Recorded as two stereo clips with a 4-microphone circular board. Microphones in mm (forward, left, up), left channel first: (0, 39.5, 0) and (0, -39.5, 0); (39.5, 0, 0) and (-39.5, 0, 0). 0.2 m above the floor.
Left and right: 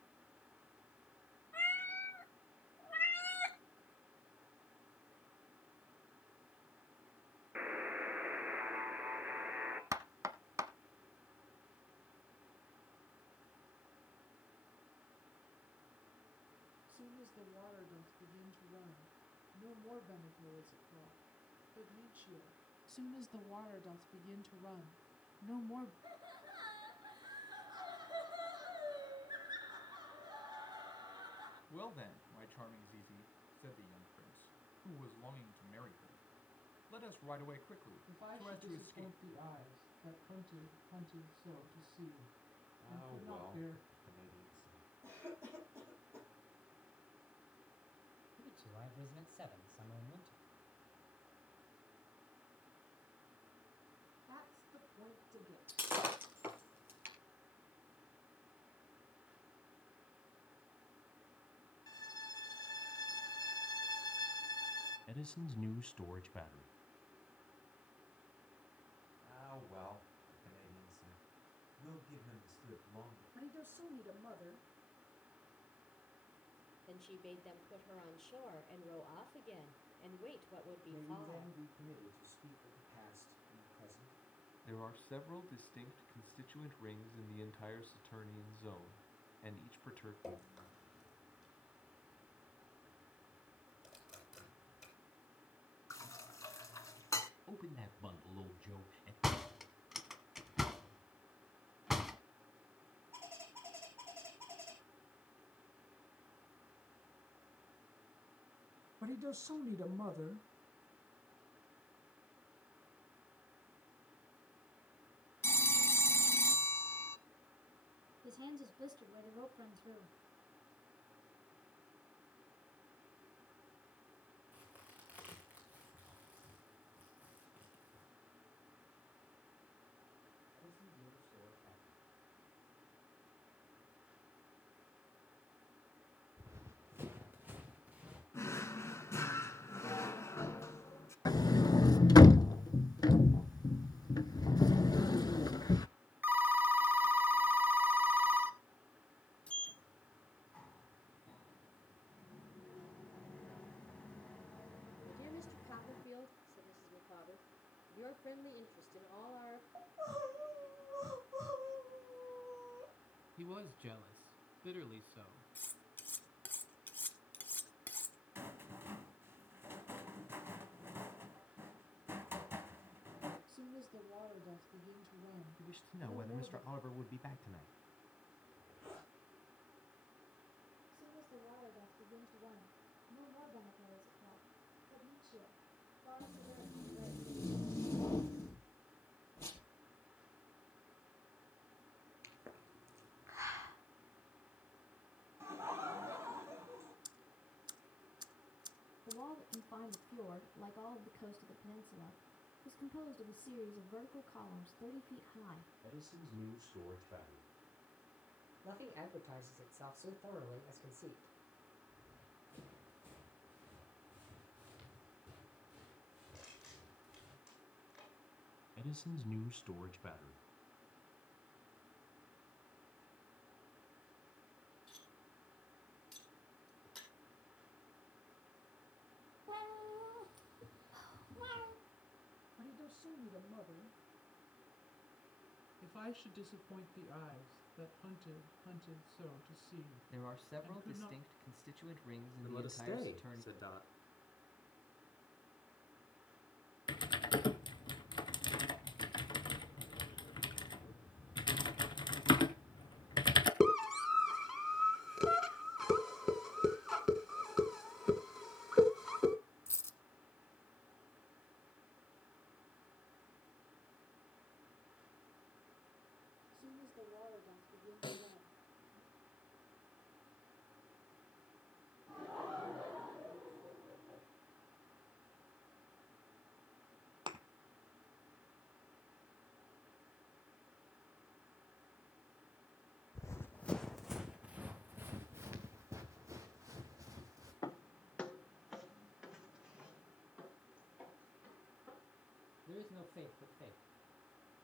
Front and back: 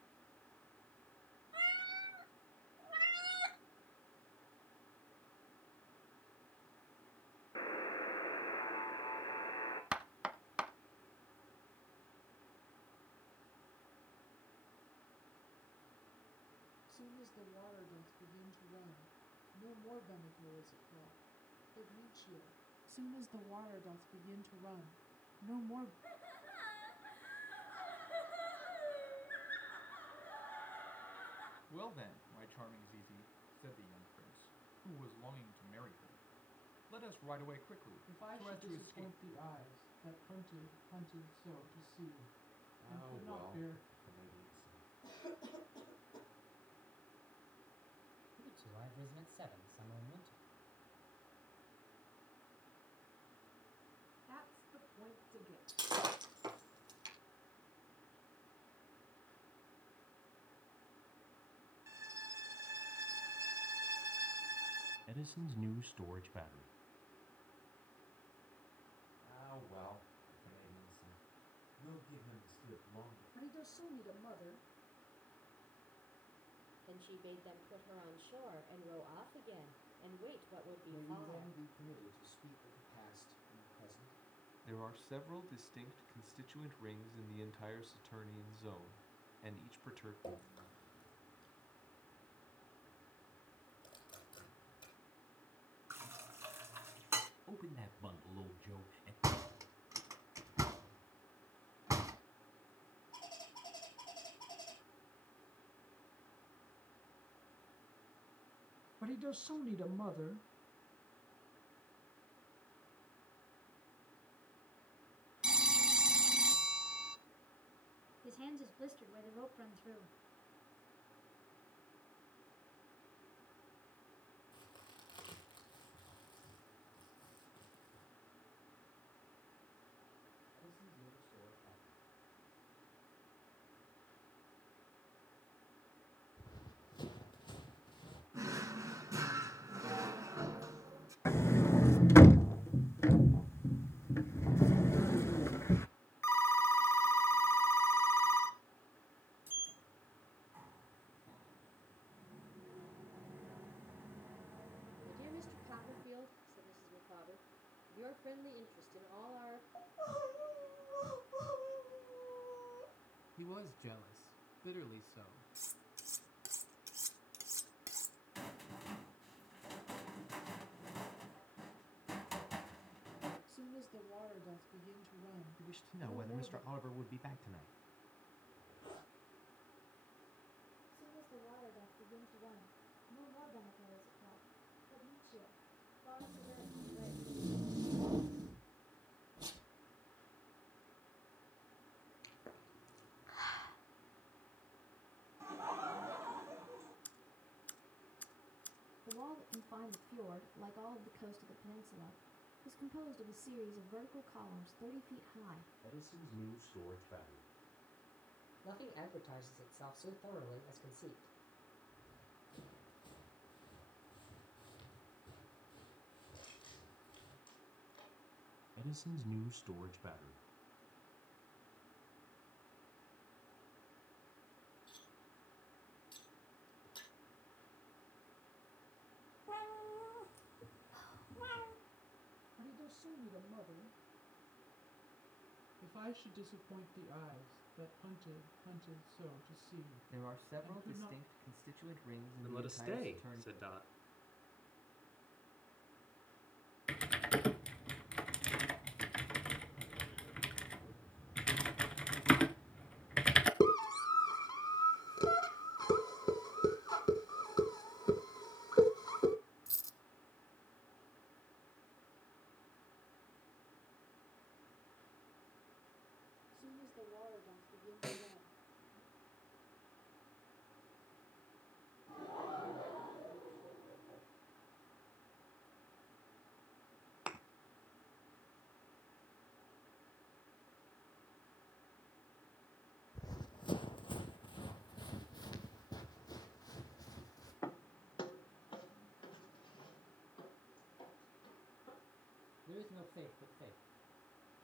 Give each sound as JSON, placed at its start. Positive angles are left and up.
{"t": 1.5, "sound": "a cat meowing", "azimuth_deg": 155, "distance_m": 0.9}
{"t": 7.5, "sound": "a buzzer", "azimuth_deg": -15, "distance_m": 1.1}
{"t": 9.9, "sound": "knocking", "azimuth_deg": -110, "distance_m": 0.9}
{"t": 16.9, "sound": "a woman speaking", "azimuth_deg": -20, "distance_m": 3.0}
{"t": 22.9, "sound": "a woman speaking", "azimuth_deg": 170, "distance_m": 1.5}
{"t": 26.0, "sound": "laughter", "azimuth_deg": -65, "distance_m": 3.0}
{"t": 31.7, "sound": "a man speaking", "azimuth_deg": 50, "distance_m": 1.4}
{"t": 38.1, "sound": "a woman speaking", "azimuth_deg": -80, "distance_m": 6.0}
{"t": 42.8, "sound": "a man speaking", "azimuth_deg": -165, "distance_m": 4.5}
{"t": 45.0, "sound": "a cough", "azimuth_deg": -30, "distance_m": 9.5}
{"t": 48.4, "sound": "a man speaking", "azimuth_deg": -165, "distance_m": 4.5}
{"t": 54.3, "sound": "a woman speaking", "azimuth_deg": -115, "distance_m": 2.5}
{"t": 55.7, "sound": "breaking glass", "azimuth_deg": -150, "distance_m": 3.0}
{"t": 61.9, "sound": "a violin", "azimuth_deg": 130, "distance_m": 1.1}
{"t": 65.1, "sound": "a man speaking", "azimuth_deg": 145, "distance_m": 1.0}
{"t": 69.2, "sound": "a man speaking", "azimuth_deg": -10, "distance_m": 9.0}
{"t": 73.3, "sound": "a man speaking", "azimuth_deg": -30, "distance_m": 3.0}
{"t": 76.9, "sound": "a woman speaking", "azimuth_deg": 175, "distance_m": 4.0}
{"t": 80.9, "sound": "a man speaking", "azimuth_deg": -35, "distance_m": 6.5}
{"t": 84.7, "sound": "a man speaking", "azimuth_deg": 105, "distance_m": 1.5}
{"t": 90.2, "sound": "dripping", "azimuth_deg": -5, "distance_m": 5.5}
{"t": 95.9, "sound": "dishes clattering", "azimuth_deg": 130, "distance_m": 1.4}
{"t": 97.5, "sound": "a man speaking", "azimuth_deg": -145, "distance_m": 1.7}
{"t": 99.2, "sound": "a door slam", "azimuth_deg": -175, "distance_m": 1.2}
{"t": 103.1, "sound": "a bird", "azimuth_deg": -30, "distance_m": 3.0}
{"t": 109.0, "sound": "a man speaking", "azimuth_deg": -110, "distance_m": 1.5}
{"t": 115.4, "sound": "a phone ringing", "azimuth_deg": 110, "distance_m": 0.9}
{"t": 118.2, "sound": "a woman speaking", "azimuth_deg": -100, "distance_m": 3.0}
{"t": 124.5, "sound": "a crack", "azimuth_deg": -20, "distance_m": 3.5}
{"t": 130.5, "sound": "a man speaking", "azimuth_deg": -25, "distance_m": 8.0}
{"t": 136.4, "sound": "running footsteps", "azimuth_deg": -35, "distance_m": 1.4}
{"t": 138.3, "sound": "a drawer", "azimuth_deg": 140, "distance_m": 0.8}
{"t": 141.2, "sound": "a sliding door", "azimuth_deg": 55, "distance_m": 0.5}
{"t": 146.2, "sound": "a phone ringing", "azimuth_deg": -35, "distance_m": 0.9}
{"t": 149.5, "sound": "a sliding door", "azimuth_deg": 150, "distance_m": 0.9}
{"t": 155.1, "sound": "a woman speaking", "azimuth_deg": 140, "distance_m": 3.0}
{"t": 159.8, "sound": "crying", "azimuth_deg": -40, "distance_m": 4.0}
{"t": 163.4, "sound": "a man speaking", "azimuth_deg": -30, "distance_m": 1.4}
{"t": 165.6, "sound": "cutlery clinking", "azimuth_deg": 145, "distance_m": 1.0}
{"t": 168.3, "sound": "a rattle", "azimuth_deg": -90, "distance_m": 1.4}
{"t": 173.5, "sound": "a woman speaking", "azimuth_deg": -90, "distance_m": 4.0}
{"t": 175.6, "sound": "a man speaking", "azimuth_deg": 65, "distance_m": 1.1}
{"t": 178.4, "sound": "a zipper", "azimuth_deg": -30, "distance_m": 10.0}
{"t": 180.9, "sound": "a woman speaking", "azimuth_deg": -55, "distance_m": 7.0}
{"t": 186.2, "sound": "tape being pulled", "azimuth_deg": 150, "distance_m": 3.5}
{"t": 192.2, "sound": "a pop", "azimuth_deg": -35, "distance_m": 2.5}
{"t": 195.4, "sound": "laughter", "azimuth_deg": -135, "distance_m": 2.0}
{"t": 197.1, "sound": "ticking", "azimuth_deg": -70, "distance_m": 0.5}
{"t": 199.1, "sound": "a woman speaking", "azimuth_deg": 150, "distance_m": 1.7}
{"t": 205.8, "sound": "a man speaking", "azimuth_deg": -60, "distance_m": 7.0}
{"t": 208.6, "sound": "a man speaking", "azimuth_deg": -35, "distance_m": 5.5}
{"t": 211.9, "sound": "running footsteps", "azimuth_deg": -25, "distance_m": 8.0}
{"t": 216.3, "sound": "crushing", "azimuth_deg": -10, "distance_m": 7.0}
{"t": 218.8, "sound": "a man speaking", "azimuth_deg": 165, "distance_m": 1.6}
{"t": 224.9, "sound": "cutlery clinking", "azimuth_deg": 5, "distance_m": 4.0}
{"t": 229.5, "sound": "a cat meowing", "azimuth_deg": -60, "distance_m": 2.0}
{"t": 230.9, "sound": "whispering", "azimuth_deg": -50, "distance_m": 8.0}
{"t": 232.6, "sound": "a man speaking", "azimuth_deg": -155, "distance_m": 2.5}
{"t": 235.8, "sound": "a woman speaking", "azimuth_deg": 180, "distance_m": 2.0}
{"t": 240.1, "sound": "a man speaking", "azimuth_deg": -175, "distance_m": 1.4}
{"t": 242.4, "sound": "a man speaking", "azimuth_deg": 105, "distance_m": 2.0}
{"t": 246.9, "sound": "typing on a keyboard", "azimuth_deg": 80, "distance_m": 0.9}
{"t": 253.6, "sound": "a scream", "azimuth_deg": -5, "distance_m": 2.5}
{"t": 259.7, "sound": "a dropped coin", "azimuth_deg": 40, "distance_m": 0.8}
{"t": 266.5, "sound": "a woman speaking", "azimuth_deg": -95, "distance_m": 5.5}
{"t": 268.0, "sound": "a snare drum", "azimuth_deg": 85, "distance_m": 0.6}
{"t": 272.1, "sound": "laughter", "azimuth_deg": -5, "distance_m": 7.5}
{"t": 277.3, "sound": "a thud", "azimuth_deg": -105, "distance_m": 0.9}
{"t": 283.1, "sound": "running footsteps", "azimuth_deg": 45, "distance_m": 0.7}
{"t": 287.6, "sound": "footsteps", "azimuth_deg": 50, "distance_m": 0.9}
{"t": 292.7, "sound": "a man speaking", "azimuth_deg": -150, "distance_m": 2.5}